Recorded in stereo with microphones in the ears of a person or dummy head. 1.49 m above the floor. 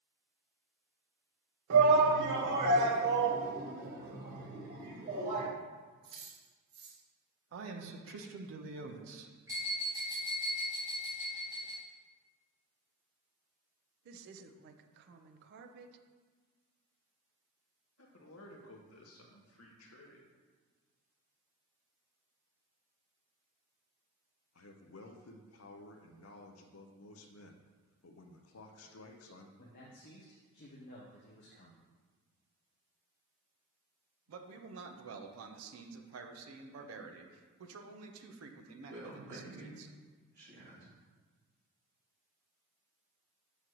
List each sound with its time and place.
1.7 s a shout: 70° right (ahead or behind), 1.3 m; by 5.5 s 45° right (ahead or behind), 3.5 m
6.0 s keys jangling: 65° right (ahead or behind), 3 m
7.5 s a man speaking: 70° right (ahead or behind), 0.9 m
9.5 s tapping: 25° right (ahead or behind), 2.5 m
14.1 s a woman speaking: 55° right (ahead or behind), 0.8 m
18.0 s a man speaking: 70° left (ahead or behind), 1.3 m
24.6 s a man speaking: 70° left (ahead or behind), 0.7 m
29.6 s a man speaking: 45° left (ahead or behind), 0.9 m
34.3 s a man speaking: 80° right, 0.9 m
38.9 s a man speaking: 65° right (ahead or behind), 2 m